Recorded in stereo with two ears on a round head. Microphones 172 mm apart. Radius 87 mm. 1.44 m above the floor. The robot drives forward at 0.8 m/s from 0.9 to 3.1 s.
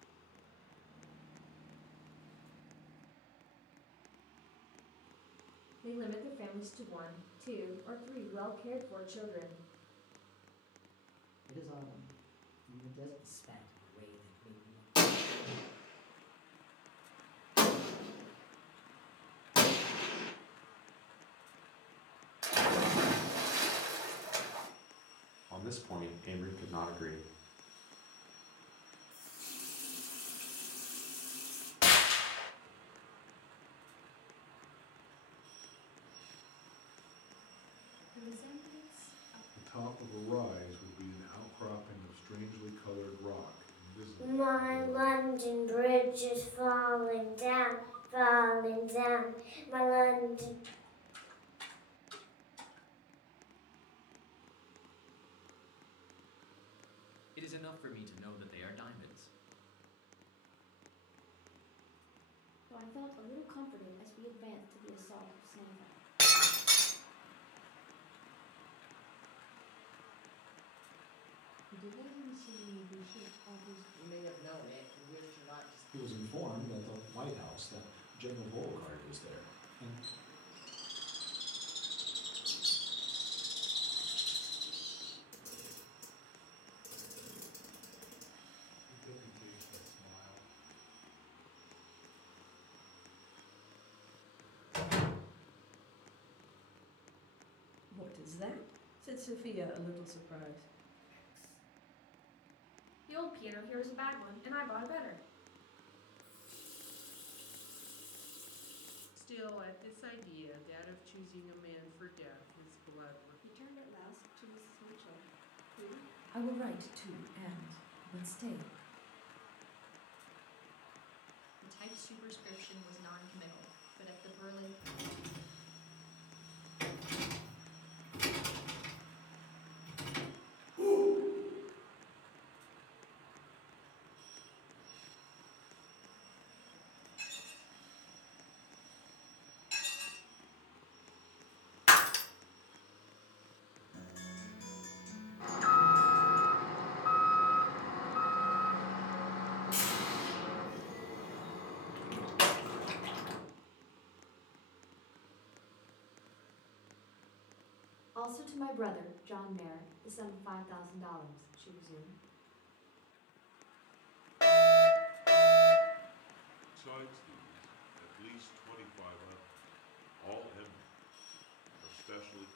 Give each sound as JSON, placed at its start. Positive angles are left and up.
{"t": 5.8, "sound": "a woman speaking", "side_deg": -20, "distance_m": 1.8}
{"t": 11.5, "sound": "a man speaking", "side_deg": 10, "distance_m": 1.2}
{"t": 13.2, "sound": "a man speaking", "side_deg": 10, "distance_m": 1.3}
{"t": 14.9, "sound": "a gunshot", "side_deg": 25, "distance_m": 1.0}
{"t": 22.4, "sound": "a splash", "side_deg": -20, "distance_m": 0.8}
{"t": 25.5, "sound": "a man speaking", "side_deg": 15, "distance_m": 1.1}
{"t": 29.1, "sound": "a running tap", "side_deg": 50, "distance_m": 1.5}
{"t": 31.8, "sound": "a gunshot", "side_deg": 70, "distance_m": 0.6}
{"t": 38.1, "sound": "a woman speaking", "side_deg": 60, "distance_m": 1.4}
{"t": 39.5, "sound": "a man speaking", "side_deg": 75, "distance_m": 1.1}
{"t": 44.2, "sound": "singing", "side_deg": 10, "distance_m": 2.5}
{"t": 50.6, "sound": "footsteps", "side_deg": 15, "distance_m": 2.0}
{"t": 57.4, "sound": "a man speaking", "side_deg": 90, "distance_m": 0.7}
{"t": 62.7, "sound": "a woman speaking", "side_deg": 15, "distance_m": 0.7}
{"t": 66.2, "sound": "breaking glass", "side_deg": -25, "distance_m": 2.5}
{"t": 71.7, "sound": "a woman speaking", "side_deg": -20, "distance_m": 2.0}
{"t": 74.0, "sound": "a woman speaking", "side_deg": 20, "distance_m": 0.8}
{"t": 75.9, "sound": "a man speaking", "side_deg": -10, "distance_m": 2.0}
{"t": 80.0, "sound": "a bird", "side_deg": 0, "distance_m": 1.5}
{"t": 85.3, "sound": "a camera shutter", "side_deg": 10, "distance_m": 1.6}
{"t": 88.9, "sound": "a man speaking", "side_deg": 75, "distance_m": 1.2}
{"t": 94.7, "sound": "a door slam", "side_deg": -5, "distance_m": 2.5}
{"t": 97.9, "sound": "a woman speaking", "side_deg": 0, "distance_m": 0.7}
{"t": 101.1, "sound": "whispering", "side_deg": 55, "distance_m": 2.0}
{"t": 103.1, "sound": "a woman speaking", "side_deg": 70, "distance_m": 1.2}
{"t": 106.2, "sound": "a running tap", "side_deg": 40, "distance_m": 1.8}
{"t": 109.2, "sound": "a woman speaking", "side_deg": 75, "distance_m": 0.7}
{"t": 113.4, "sound": "a woman speaking", "side_deg": 35, "distance_m": 0.9}
{"t": 116.3, "sound": "a woman speaking", "side_deg": -10, "distance_m": 1.2}
{"t": 121.6, "sound": "a woman speaking", "side_deg": 80, "distance_m": 0.8}
{"t": 124.8, "sound": "a rattle", "side_deg": 10, "distance_m": 2.5}
{"t": 130.8, "sound": "a shout", "side_deg": -10, "distance_m": 1.5}
{"t": 137.2, "sound": "dishes clattering", "side_deg": 10, "distance_m": 2.5}
{"t": 139.7, "sound": "dishes clattering", "side_deg": 35, "distance_m": 1.7}
{"t": 141.9, "sound": "breaking glass", "side_deg": 35, "distance_m": 0.8}
{"t": 143.9, "sound": "a guitar", "side_deg": 80, "distance_m": 1.4}
{"t": 145.4, "sound": "an alarm", "side_deg": 50, "distance_m": 1.0}
{"t": 152.4, "sound": "breaking glass", "side_deg": 30, "distance_m": 1.5}
{"t": 158.2, "sound": "a woman speaking", "side_deg": 10, "distance_m": 2.0}
{"t": 164.4, "sound": "a fire alarm", "side_deg": 20, "distance_m": 1.4}
{"t": 166.8, "sound": "a man speaking", "side_deg": 50, "distance_m": 0.6}